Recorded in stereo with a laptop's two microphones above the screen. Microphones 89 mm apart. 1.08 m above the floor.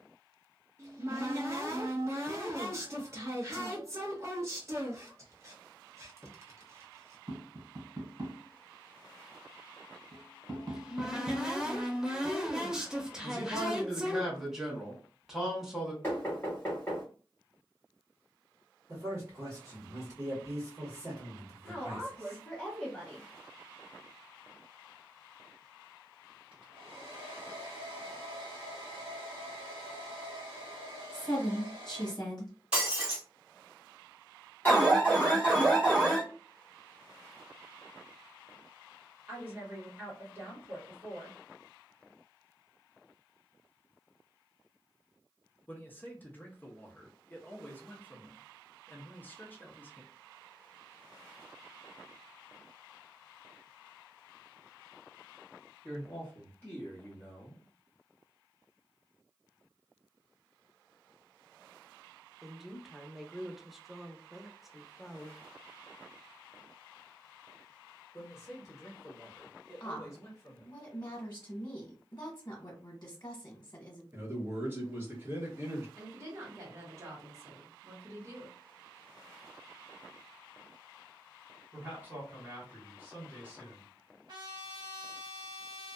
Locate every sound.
0.8 s a cupboard door: 30° right (ahead or behind), 0.6 m
7.3 s tapping: 55° right (ahead or behind), 1.3 m
10.7 s a cupboard door: 5° right (ahead or behind), 0.7 m
13.2 s a man speaking: 5° right (ahead or behind), 0.8 m
16.0 s knocking: 25° left (ahead or behind), 1.4 m
18.9 s a man speaking: 25° right (ahead or behind), 1.6 m
21.6 s a woman speaking: 15° left (ahead or behind), 0.8 m
26.5 s a hair dryer: 70° right (ahead or behind), 1.0 m
31.1 s a woman speaking: 50° left (ahead or behind), 1.1 m
32.7 s breaking glass: 10° right (ahead or behind), 1.8 m
34.6 s an alarm: 20° left (ahead or behind), 1.3 m
39.3 s a woman speaking: 20° right (ahead or behind), 1.4 m
45.7 s a man speaking: 20° left (ahead or behind), 0.6 m
55.8 s a man speaking: 25° left (ahead or behind), 1.4 m
62.4 s a woman speaking: centre (ahead or behind), 0.6 m
68.1 s a man speaking: 30° left (ahead or behind), 1.2 m
69.8 s a woman speaking: 40° left (ahead or behind), 0.9 m
74.1 s a man speaking: 25° right (ahead or behind), 1.1 m
76.0 s a woman speaking: 35° right (ahead or behind), 1.1 m
81.7 s a man speaking: 25° right (ahead or behind), 1.7 m
84.3 s a trumpet: 55° right (ahead or behind), 1.2 m